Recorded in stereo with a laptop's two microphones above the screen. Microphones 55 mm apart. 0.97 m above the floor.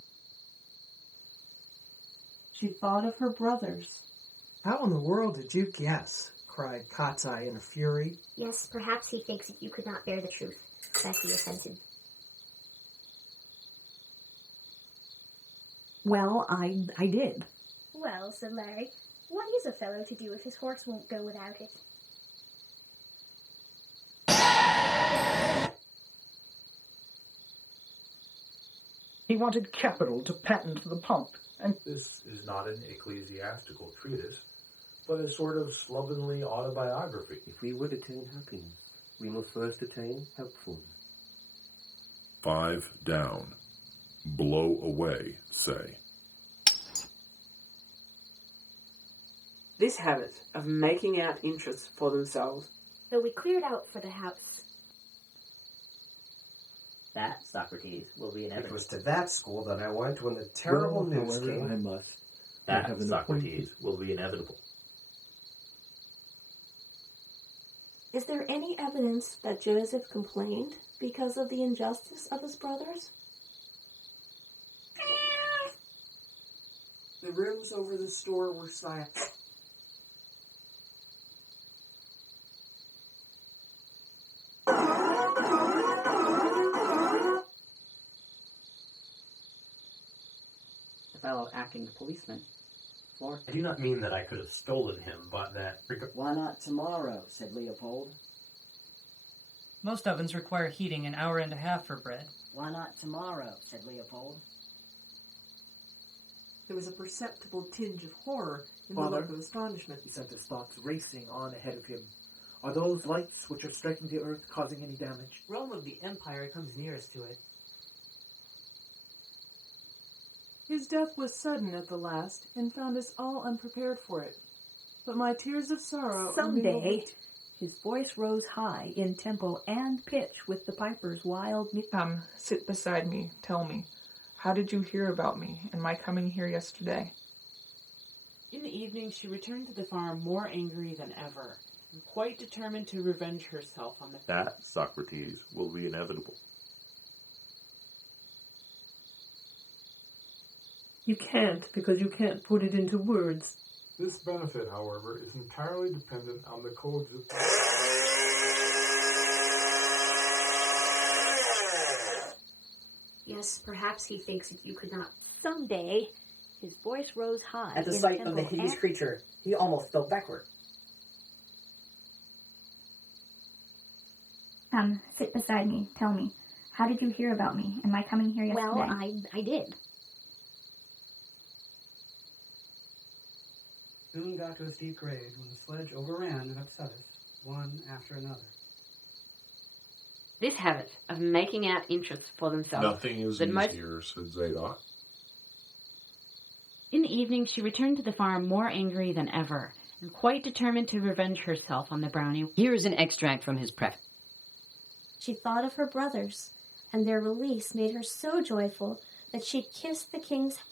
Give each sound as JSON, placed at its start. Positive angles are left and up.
{"t": 2.5, "sound": "a woman speaking", "side_deg": 25, "distance_m": 1.5}
{"t": 4.6, "sound": "a woman speaking", "side_deg": 75, "distance_m": 1.1}
{"t": 8.4, "sound": "a woman speaking", "side_deg": -45, "distance_m": 0.9}
{"t": 10.8, "sound": "a dropped coin", "side_deg": 40, "distance_m": 2.0}
{"t": 16.1, "sound": "a woman speaking", "side_deg": -45, "distance_m": 0.7}
{"t": 17.9, "sound": "a woman speaking", "side_deg": -60, "distance_m": 0.7}
{"t": 24.3, "sound": "a shout", "side_deg": -5, "distance_m": 0.7}
{"t": 29.3, "sound": "a man speaking", "side_deg": -20, "distance_m": 1.1}
{"t": 31.9, "sound": "a man speaking", "side_deg": 40, "distance_m": 2.5}
{"t": 37.5, "sound": "a man speaking", "side_deg": 35, "distance_m": 1.2}
{"t": 42.4, "sound": "a man speaking", "side_deg": 45, "distance_m": 0.6}
{"t": 46.7, "sound": "breaking glass", "side_deg": 15, "distance_m": 0.6}
{"t": 49.8, "sound": "a woman speaking", "side_deg": -70, "distance_m": 1.8}
{"t": 53.1, "sound": "a woman speaking", "side_deg": -30, "distance_m": 1.1}
{"t": 57.1, "sound": "a man speaking", "side_deg": 60, "distance_m": 1.2}
{"t": 58.6, "sound": "a man speaking", "side_deg": 70, "distance_m": 2.5}
{"t": 60.7, "sound": "a man speaking", "side_deg": 40, "distance_m": 0.9}
{"t": 62.7, "sound": "a man speaking", "side_deg": -75, "distance_m": 2.0}
{"t": 68.1, "sound": "a woman speaking", "side_deg": -70, "distance_m": 1.2}
{"t": 75.0, "sound": "a cat meowing", "side_deg": 55, "distance_m": 1.8}
{"t": 77.2, "sound": "a woman speaking", "side_deg": 75, "distance_m": 2.5}
{"t": 79.1, "sound": "tearing paper", "side_deg": 55, "distance_m": 1.6}
{"t": 84.7, "sound": "an alarm", "side_deg": -75, "distance_m": 1.7}
{"t": 91.1, "sound": "a man speaking", "side_deg": -70, "distance_m": 1.4}
{"t": 93.5, "sound": "a man speaking", "side_deg": 70, "distance_m": 2.5}
{"t": 96.1, "sound": "a man speaking", "side_deg": 75, "distance_m": 1.6}
{"t": 99.8, "sound": "a man speaking", "side_deg": -5, "distance_m": 1.0}
{"t": 102.5, "sound": "a man speaking", "side_deg": 25, "distance_m": 1.1}
{"t": 106.7, "sound": "a woman speaking", "side_deg": -50, "distance_m": 1.5}
{"t": 109.0, "sound": "a man speaking", "side_deg": 35, "distance_m": 2.0}
{"t": 115.5, "sound": "a man speaking", "side_deg": 70, "distance_m": 2.5}
{"t": 120.7, "sound": "a woman speaking", "side_deg": -55, "distance_m": 1.4}
{"t": 126.1, "sound": "a woman speaking", "side_deg": -40, "distance_m": 0.8}
{"t": 131.9, "sound": "a woman speaking", "side_deg": -15, "distance_m": 1.1}
{"t": 138.5, "sound": "a woman speaking", "side_deg": -30, "distance_m": 1.0}
{"t": 144.3, "sound": "a man speaking", "side_deg": -65, "distance_m": 0.5}
{"t": 151.1, "sound": "a woman speaking", "side_deg": 40, "distance_m": 1.0}
{"t": 154.0, "sound": "a man speaking", "side_deg": 50, "distance_m": 2.5}
{"t": 157.3, "sound": "a blender", "side_deg": -60, "distance_m": 1.4}
{"t": 163.3, "sound": "a woman speaking", "side_deg": 65, "distance_m": 2.5}
{"t": 165.2, "sound": "a woman speaking", "side_deg": 25, "distance_m": 0.7}
{"t": 167.8, "sound": "a man speaking", "side_deg": 65, "distance_m": 2.5}
{"t": 174.7, "sound": "a woman speaking", "side_deg": 30, "distance_m": 1.0}
{"t": 178.5, "sound": "a woman speaking", "side_deg": 20, "distance_m": 0.7}
{"t": 184.1, "sound": "a man speaking", "side_deg": 50, "distance_m": 2.5}
{"t": 190.4, "sound": "a woman speaking", "side_deg": -20, "distance_m": 0.7}
{"t": 192.7, "sound": "a man speaking", "side_deg": 5, "distance_m": 1.2}
{"t": 196.9, "sound": "a woman speaking", "side_deg": 20, "distance_m": 0.5}
{"t": 202.6, "sound": "a man speaking", "side_deg": -20, "distance_m": 0.6}
{"t": 205.2, "sound": "a woman speaking", "side_deg": 0, "distance_m": 0.8}